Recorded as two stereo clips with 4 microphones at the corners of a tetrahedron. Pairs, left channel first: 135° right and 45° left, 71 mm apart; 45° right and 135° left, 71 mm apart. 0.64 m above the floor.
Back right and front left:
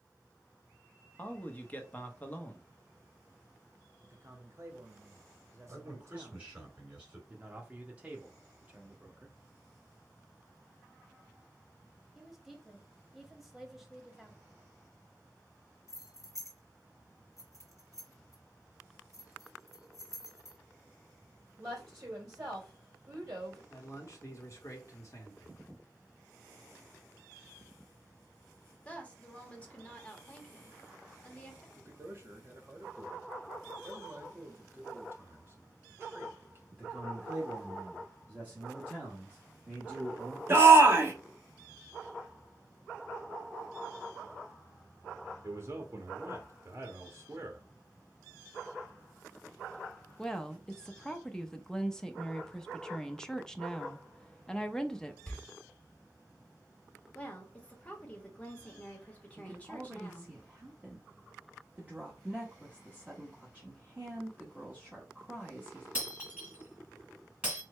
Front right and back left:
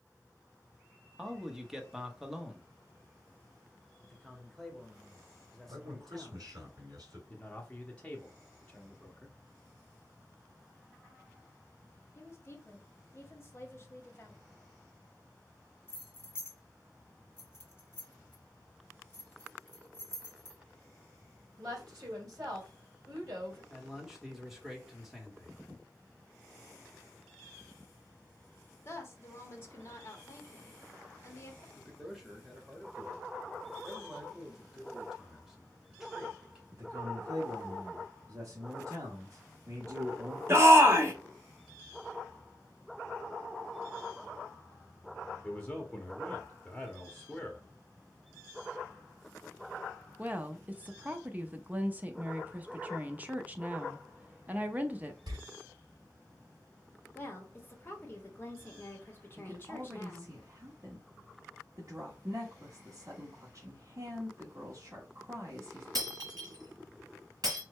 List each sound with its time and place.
1.2 s a man speaking: 150° right, 0.7 m
4.0 s a man speaking: 40° left, 0.9 m
5.7 s a man speaking: 110° left, 2.5 m
7.3 s a man speaking: straight ahead, 0.7 m
12.2 s a woman speaking: 40° right, 1.1 m
15.9 s keys jangling: 100° right, 1.2 m
21.6 s a woman speaking: 95° left, 2.5 m
23.7 s a man speaking: 140° right, 1.2 m
28.9 s a woman speaking: 70° right, 1.1 m
31.8 s a man speaking: 60° left, 1.1 m
36.7 s a man speaking: 115° left, 1.0 m
40.5 s a shout: 95° left, 1.0 m
45.4 s a man speaking: 30° left, 0.7 m
50.2 s a woman speaking: 155° left, 0.5 m
55.3 s a door slam: 150° left, 1.1 m
57.1 s a woman speaking: 75° right, 1.3 m
59.4 s a woman speaking: 110° left, 1.1 m
66.0 s breaking glass: 110° left, 2.5 m